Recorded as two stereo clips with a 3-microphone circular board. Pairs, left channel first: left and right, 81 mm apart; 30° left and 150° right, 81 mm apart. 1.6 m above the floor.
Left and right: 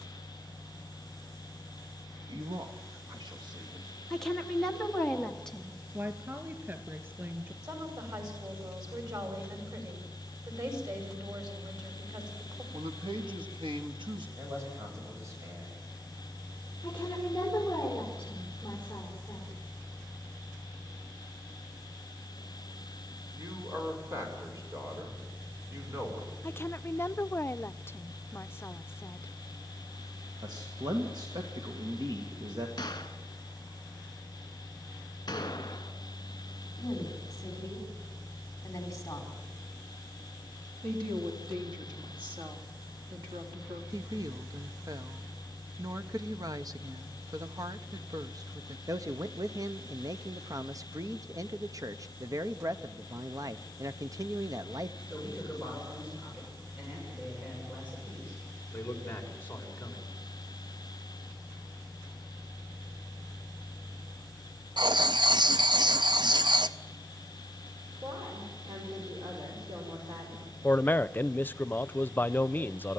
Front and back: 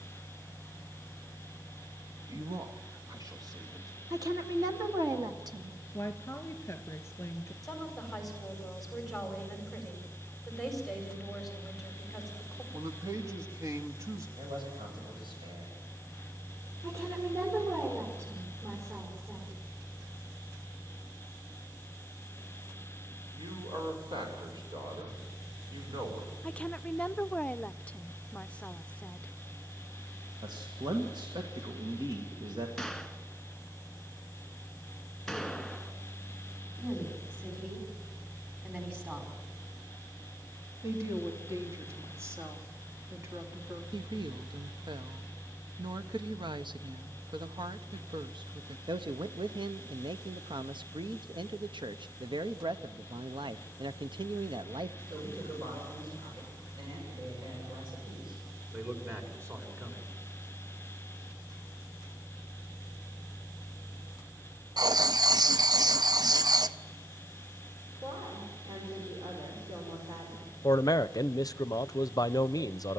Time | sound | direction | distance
2.3 | a man speaking | 115° right | 1.4 m
4.1 | a woman speaking | 175° left | 2 m
5.9 | a woman speaking | 30° right | 2 m
7.6 | a woman speaking | 55° right | 5 m
12.7 | a man speaking | 100° right | 2.0 m
14.4 | a man speaking | 140° right | 8.5 m
16.8 | a woman speaking | 160° left | 5.5 m
23.3 | a man speaking | 140° right | 5.5 m
26.4 | a woman speaking | 85° left | 0.5 m
30.4 | a man speaking | 120° right | 1.9 m
32.8 | a gunshot | 120° left | 1.7 m
36.8 | a woman speaking | 140° left | 5.5 m
40.8 | a woman speaking | 95° right | 4 m
43.9 | a woman speaking | 130° right | 1.0 m
48.9 | a man speaking | 135° right | 0.8 m
55.1 | a man speaking | 160° right | 7.5 m
58.7 | a man speaking | 155° left | 4.5 m
64.8 | writing | 115° right | 0.6 m
68.0 | a woman speaking | 105° right | 5.5 m
70.6 | a man speaking | 35° left | 0.5 m